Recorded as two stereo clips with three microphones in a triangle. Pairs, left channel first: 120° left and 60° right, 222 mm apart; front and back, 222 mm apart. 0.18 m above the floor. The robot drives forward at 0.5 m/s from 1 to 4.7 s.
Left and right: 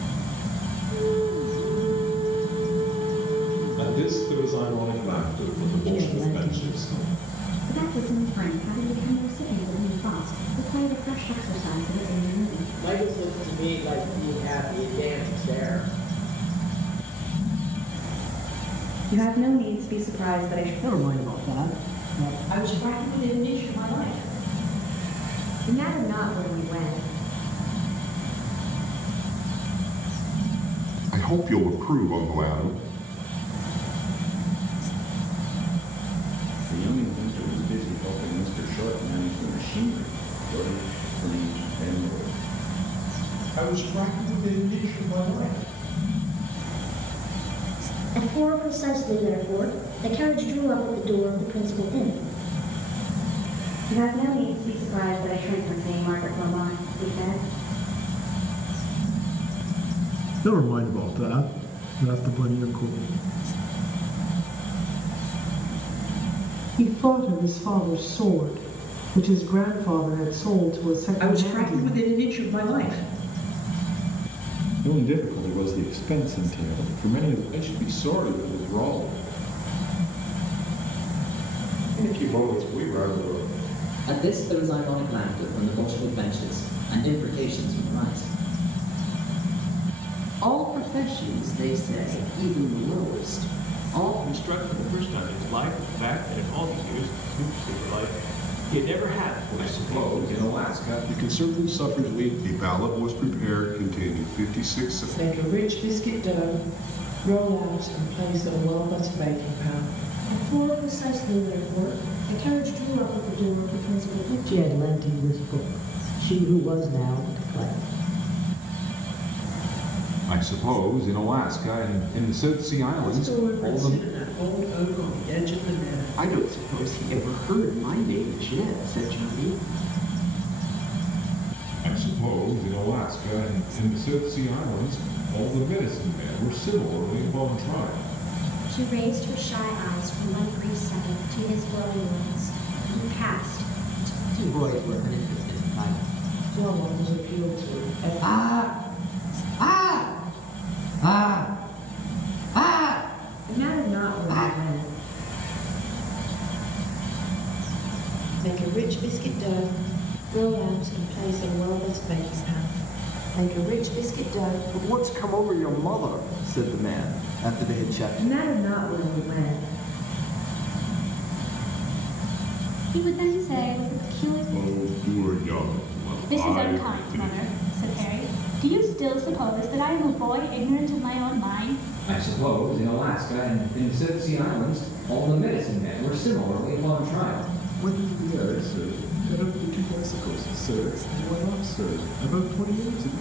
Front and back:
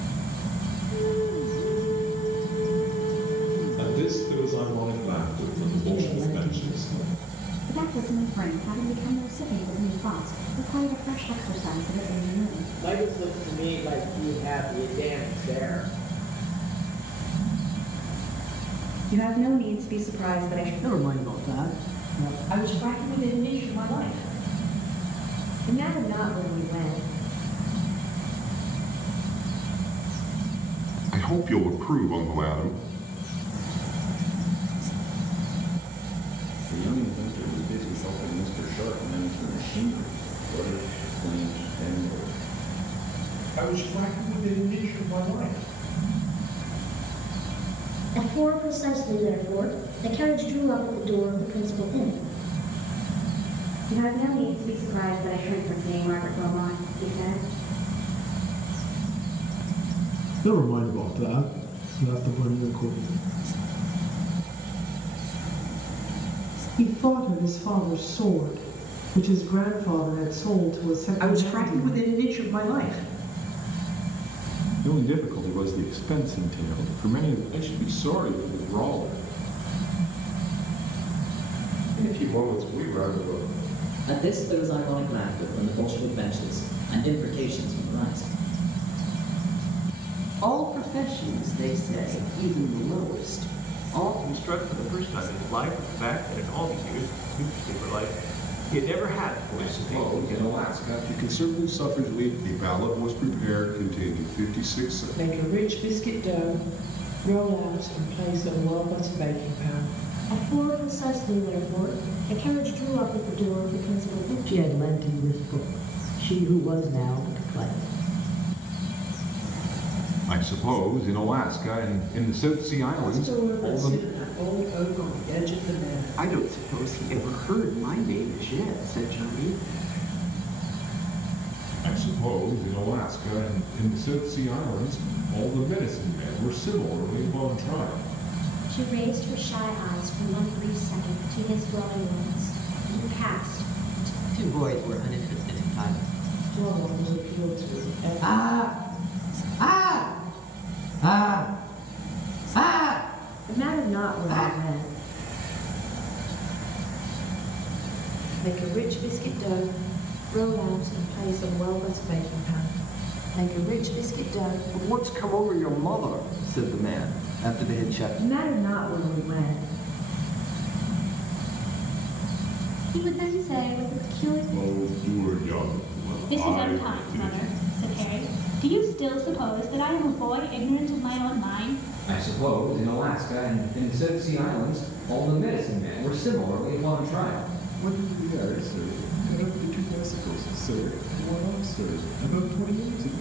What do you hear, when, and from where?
3.8 s a man speaking: 145° left, 3.5 m; by 6.9 s 150° left, 4 m
5.9 s a man speaking: 145° right, 1.7 m
7.7 s a woman speaking: 125° left, 1.6 m
12.8 s a woman speaking: 105° left, 4 m
19.1 s a woman speaking: 140° right, 3.5 m
20.8 s a man speaking: 125° right, 1.2 m
22.5 s a man speaking: 100° left, 4 m
25.7 s a woman speaking: 140° right, 1.7 m
31.1 s a man speaking: 100° right, 1.1 m
36.7 s a man speaking: 145° right, 2.5 m
43.6 s a man speaking: 130° right, 4 m
48.1 s a woman speaking: 155° right, 3 m
53.9 s a woman speaking: 150° right, 5 m
60.4 s a man speaking: 50° left, 1.6 m
66.8 s a woman speaking: 40° left, 1.5 m
71.2 s a man speaking: 110° left, 2.5 m
74.8 s a man speaking: 125° left, 1.2 m
77.5 s a man speaking: 140° left, 1.2 m
82.0 s a man speaking: 150° right, 4.5 m
84.1 s a man speaking: 160° left, 5 m
90.4 s a woman speaking: 125° right, 1.7 m
94.2 s a man speaking: 75° right, 1.3 m
99.6 s a man speaking: 155° left, 4.5 m
101.1 s a man speaking: 135° right, 1.2 m
102.4 s a man speaking: 145° right, 1.6 m
105.2 s a woman speaking: 135° right, 3 m
110.3 s a woman speaking: 75° right, 2.0 m
114.5 s a man speaking: 70° left, 1.1 m
120.3 s a man speaking: 70° right, 1.0 m
123.0 s a woman speaking: 125° left, 3 m
126.2 s a woman speaking: 110° right, 1.3 m
131.8 s a man speaking: 75° left, 2.5 m
138.7 s a woman speaking: 115° left, 2.5 m
144.3 s a man speaking: 80° left, 1.3 m
146.5 s a woman speaking: 165° left, 4.5 m
148.2 s a scream: 60° left, 1.7 m
153.5 s a woman speaking: 80° right, 2.5 m
158.4 s a woman speaking: 75° left, 1.8 m
163.3 s a woman speaking: 60° left, 1.3 m
164.7 s a man speaking: 65° left, 1.0 m
168.2 s a woman speaking: 110° left, 1.7 m
172.9 s a woman speaking: 160° left, 1.6 m
174.5 s a man speaking: 155° right, 1.5 m
176.3 s a woman speaking: 10° right, 1.3 m
182.1 s a man speaking: 160° left, 3 m
187.8 s a man speaking: straight behind, 1.4 m